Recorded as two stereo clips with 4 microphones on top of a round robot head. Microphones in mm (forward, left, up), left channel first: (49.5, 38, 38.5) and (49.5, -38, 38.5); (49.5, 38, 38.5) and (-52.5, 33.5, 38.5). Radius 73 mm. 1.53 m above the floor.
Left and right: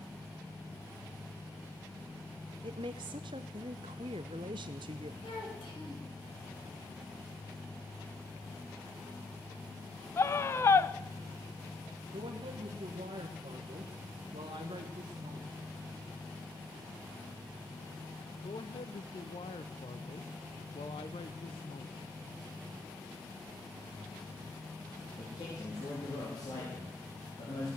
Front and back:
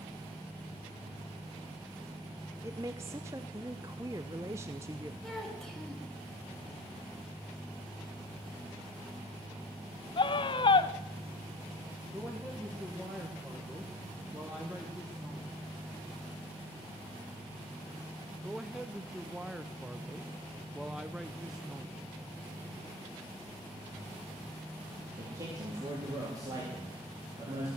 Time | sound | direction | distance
2.6 | a woman speaking | 110° right | 0.7 m
5.2 | a child speaking | 90° left | 4 m
10.2 | a scream | 40° left | 0.9 m
12.1 | a man speaking | 95° right | 1.7 m
18.4 | a man speaking | 95° left | 0.6 m
25.2 | a man speaking | 130° left | 4 m